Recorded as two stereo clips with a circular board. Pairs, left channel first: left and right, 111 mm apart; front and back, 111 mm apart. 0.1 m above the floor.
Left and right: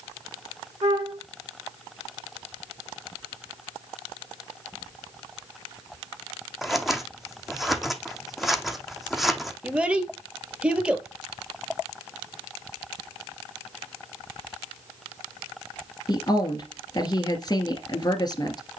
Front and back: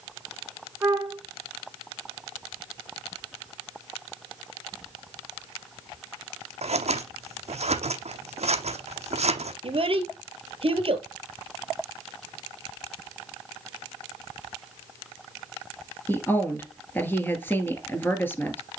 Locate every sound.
0.8 s a flute: 100° right, 1.5 m
6.6 s scissors: straight behind, 0.8 m
9.6 s a child speaking: 170° right, 1.3 m
16.1 s a woman speaking: 65° left, 1.6 m